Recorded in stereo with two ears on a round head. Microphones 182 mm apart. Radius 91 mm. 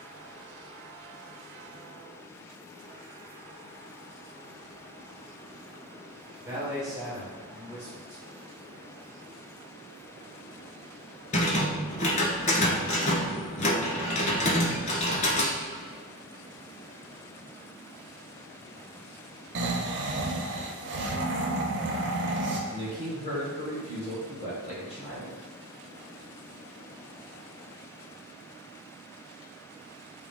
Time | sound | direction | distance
6.5 | a man speaking | 15° right (ahead or behind) | 1.2 m
11.3 | a rattle | 35° left (ahead or behind) | 0.9 m
19.6 | snoring | 55° right (ahead or behind) | 0.5 m
22.7 | a man speaking | 35° left (ahead or behind) | 1.6 m